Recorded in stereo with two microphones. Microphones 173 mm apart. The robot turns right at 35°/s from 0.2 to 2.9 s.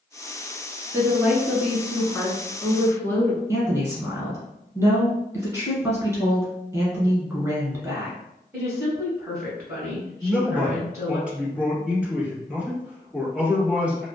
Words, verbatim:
The delight of these two hearts overflowed and Anthony smiled. No, if the truth must be told, Anthony grinned back. "It is simply perfect, Bunny," she cried, Nobody ought to be delighted. brought into a hypnotic or otherwise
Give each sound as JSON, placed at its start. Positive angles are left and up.
{"t": 0.9, "sound": "a woman speaking", "side_deg": -15, "distance_m": 1.1}
{"t": 3.5, "sound": "a woman speaking", "side_deg": -20, "distance_m": 1.4}
{"t": 8.5, "sound": "a woman speaking", "side_deg": -15, "distance_m": 1.2}
{"t": 10.2, "sound": "a man speaking", "side_deg": -5, "distance_m": 1.9}